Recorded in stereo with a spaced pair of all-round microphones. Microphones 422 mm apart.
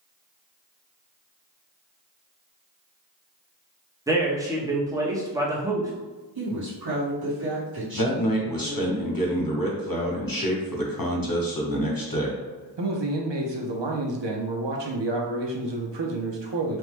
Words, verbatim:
There she had been placed by the Hoot. That night was spent in getting the red cloud in shape for the contests of the next day. Some of the inmates of the lion's den were watching the operations of the prisoners' toilet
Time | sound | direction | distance
4.1 | a man speaking | 10° right (ahead or behind) | 0.6 m
6.3 | a woman speaking | 60° right (ahead or behind) | 1.3 m
7.9 | a man speaking | 55° left (ahead or behind) | 0.8 m
12.8 | a man speaking | 80° right | 0.6 m